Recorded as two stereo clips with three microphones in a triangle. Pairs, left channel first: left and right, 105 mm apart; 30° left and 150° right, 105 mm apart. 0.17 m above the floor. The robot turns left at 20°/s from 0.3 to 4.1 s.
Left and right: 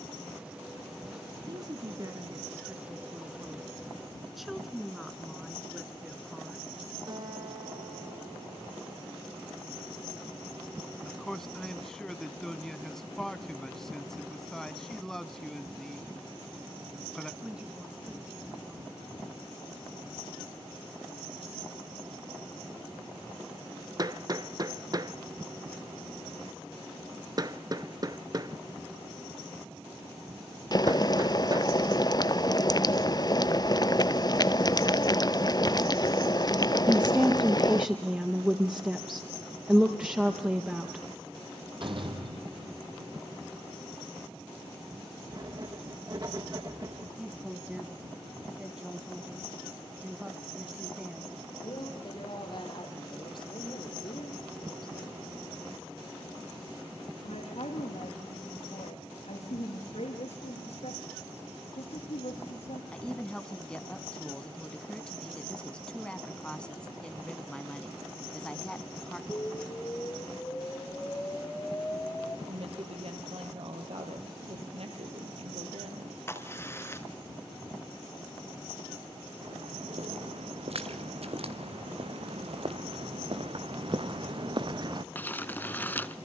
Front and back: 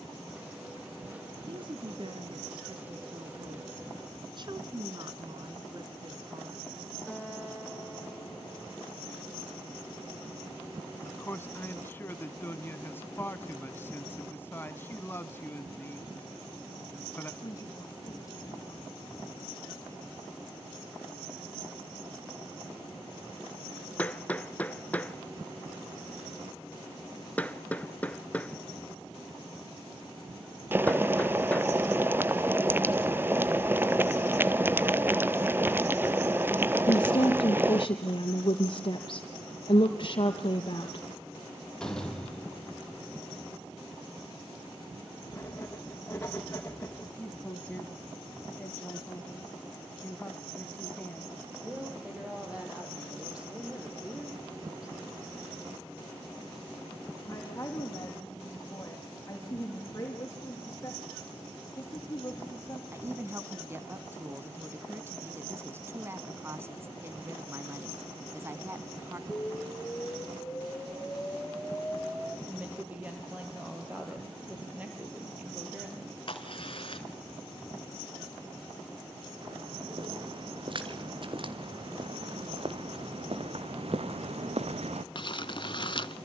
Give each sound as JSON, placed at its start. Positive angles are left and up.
{"t": 1.5, "sound": "a woman speaking", "azimuth_deg": -125, "distance_m": 2.0}
{"t": 7.1, "sound": "a guitar", "azimuth_deg": -50, "distance_m": 7.5}
{"t": 11.1, "sound": "a man speaking", "azimuth_deg": 10, "distance_m": 1.0}
{"t": 17.4, "sound": "a woman speaking", "azimuth_deg": -15, "distance_m": 2.0}
{"t": 24.0, "sound": "hammering", "azimuth_deg": -45, "distance_m": 1.0}
{"t": 30.7, "sound": "boiling", "azimuth_deg": 140, "distance_m": 0.7}
{"t": 36.9, "sound": "a woman speaking", "azimuth_deg": -15, "distance_m": 3.5}
{"t": 41.8, "sound": "a door slam", "azimuth_deg": -55, "distance_m": 4.5}
{"t": 45.3, "sound": "writing", "azimuth_deg": -40, "distance_m": 5.5}
{"t": 47.2, "sound": "a woman speaking", "azimuth_deg": -20, "distance_m": 1.4}
{"t": 51.6, "sound": "a woman speaking", "azimuth_deg": 130, "distance_m": 7.0}
{"t": 57.2, "sound": "a woman speaking", "azimuth_deg": 100, "distance_m": 8.0}
{"t": 62.9, "sound": "a woman speaking", "azimuth_deg": 165, "distance_m": 1.1}
{"t": 69.3, "sound": "an explosion", "azimuth_deg": 105, "distance_m": 1.0}
{"t": 72.5, "sound": "a woman speaking", "azimuth_deg": -75, "distance_m": 5.5}
{"t": 76.3, "sound": "a crack", "azimuth_deg": 30, "distance_m": 3.0}
{"t": 79.4, "sound": "footsteps", "azimuth_deg": -110, "distance_m": 4.0}
{"t": 85.2, "sound": "crumpling", "azimuth_deg": 25, "distance_m": 0.8}